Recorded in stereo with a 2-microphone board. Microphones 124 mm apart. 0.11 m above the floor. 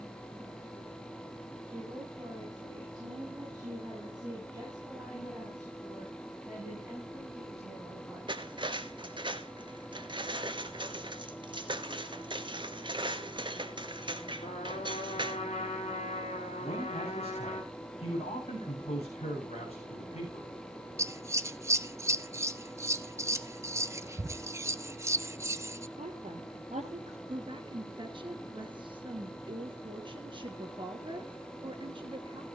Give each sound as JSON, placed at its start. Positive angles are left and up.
{"t": 1.6, "sound": "a woman speaking", "side_deg": -35, "distance_m": 8.0}
{"t": 8.3, "sound": "cutlery clinking", "side_deg": -40, "distance_m": 1.1}
{"t": 14.4, "sound": "a trumpet", "side_deg": 60, "distance_m": 6.5}
{"t": 16.6, "sound": "a man speaking", "side_deg": 50, "distance_m": 9.0}
{"t": 21.0, "sound": "scissors", "side_deg": -25, "distance_m": 0.5}
{"t": 26.0, "sound": "a woman speaking", "side_deg": -60, "distance_m": 3.0}
{"t": 27.3, "sound": "a woman speaking", "side_deg": -40, "distance_m": 1.5}